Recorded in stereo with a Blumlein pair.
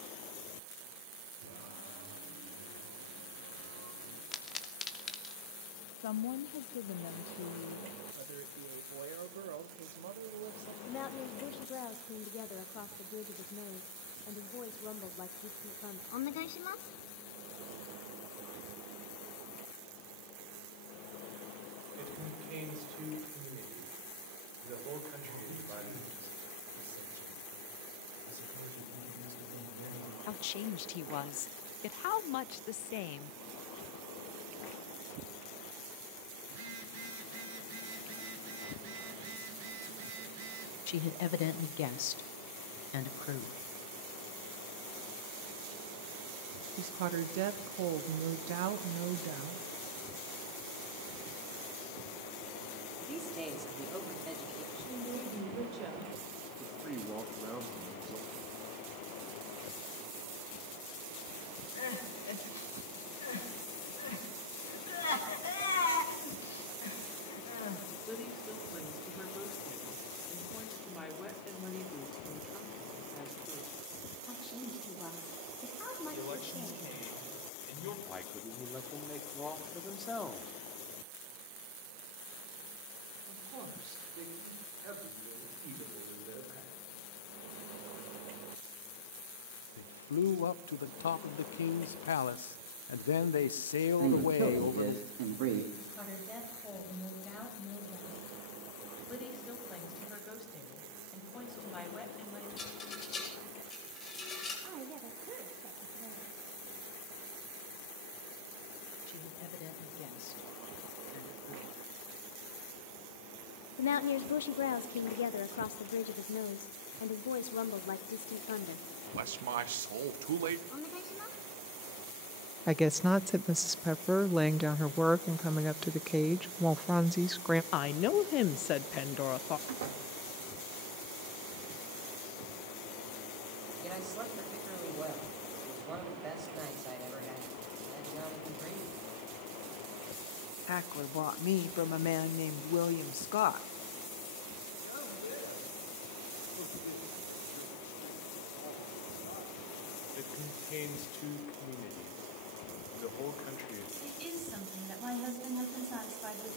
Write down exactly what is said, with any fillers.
Someone has given them to you. Whether it be a boy or a girl, his mother lives somewhere. The mountaineer's bushy brows came together across the bridge of his nose, and his voice rumbled like distant thunder. Onegaishimasu? It contains two communities. The whole country is divided into sections. I suppose you think he must have been many. How changed he was, yet how much the same. She had evidently guessed and approved. He's caught her dead cold, no doubt, no doubt. These days of the over-education, she may be richer. The free walk around him. Lydia still clings to her roasting. Points to my wet and muddy boots in the company as proof. How changed he was. But how much the elections came, and your why couldn't you let them make law for themselves? Of course, they everywhere even in their past. They flew up to the top of the king's palace, and then they sailed away over the and breathe. Caught her death cold, no doubt, no doubt. Lydia still clings to her ghosting and points to my wet and muddy. I never could such a thing. She had evidently guessed and approved. The mountaineer's bushy brows came together across the bridge of his nose, and his voice rumbled like distant thunder. Bless my soul, too late. I guess not, said Missus Pepper, laying down her work and coming up to the cage, while Phronsie scrambled. I know him, said Pandora thoughtfully. Yet I slept particularly well. It was one of the best nights I'd ever had. I'd not even dreamed. Hackler bought me from a man named William Scott. It contains two communities. The whole country is... It is something that my husband has been satisfied with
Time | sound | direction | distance
1.4 | singing | 60° right | 7.5 m
4.3 | a pop | 20° left | 2.5 m
6.0 | a woman speaking | 60° left | 0.5 m
8.1 | a man speaking | 60° right | 1.4 m
10.9 | a woman speaking | 35° left | 1.6 m
16.1 | a woman speaking | 55° left | 0.8 m
22.0 | a man speaking | 40° right | 8.5 m
25.2 | a man speaking | 65° right | 5.5 m
30.3 | a woman speaking | 50° left | 0.5 m
36.5 | a phone buzzing | 55° right | 4 m
40.9 | a woman speaking | 55° left | 1.5 m
46.8 | a woman speaking | 50° right | 1.4 m
53.0 | a man speaking | 10° right | 5 m
54.8 | a woman speaking | 40° right | 7.5 m
56.6 | a man speaking | 20° right | 3 m
61.8 | crying | 70° left | 4.5 m
68.0 | a woman speaking | straight ahead | 5.5 m
74.3 | a woman speaking | 5° left | 4.5 m
76.1 | a man speaking | 45° left | 6.5 m
78.0 | a man speaking | 10° left | 3.5 m
83.3 | a man speaking | 45° right | 6 m
89.8 | a man speaking | 65° left | 0.9 m
94.0 | a man speaking | 50° right | 3 m
95.8 | a woman speaking | 5° right | 9 m
99.1 | a woman speaking | 15° left | 9.5 m
102.6 | a rattle | 20° left | 9.5 m
104.6 | a woman speaking | 35° right | 3 m
109.1 | a woman speaking | 50° left | 3 m
113.8 | a woman speaking | 65° left | 0.9 m
119.1 | a man speaking | 60° right | 1.7 m
120.7 | a woman speaking | 15° left | 2.5 m
122.7 | a woman speaking | straight ahead | 0.6 m
127.7 | a woman speaking | 35° left | 0.8 m
129.7 | a door slam | 60° right | 2.5 m
133.8 | a man speaking | 25° right | 8.5 m
140.7 | a woman speaking | 55° left | 0.9 m
144.8 | a man speaking | 70° left | 4.5 m
150.2 | a man speaking | 45° left | 2.5 m
154.0 | a woman speaking | 20° right | 9 m